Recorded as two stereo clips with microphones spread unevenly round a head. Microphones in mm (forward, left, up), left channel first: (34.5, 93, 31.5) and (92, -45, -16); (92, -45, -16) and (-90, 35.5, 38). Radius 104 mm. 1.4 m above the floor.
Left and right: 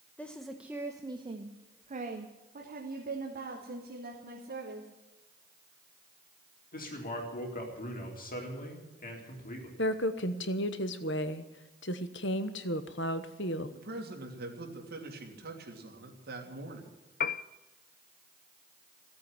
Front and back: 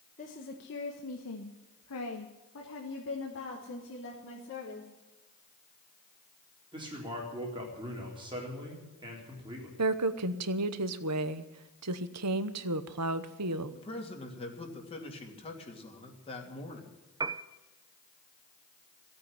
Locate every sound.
0.2 s a woman speaking: 35° left, 1.4 m; by 4.9 s 60° right, 4 m
6.7 s a man speaking: 85° left, 4 m
9.8 s a woman speaking: 145° left, 1.0 m
13.8 s a man speaking: 85° right, 3 m
17.2 s a piano: 85° left, 0.6 m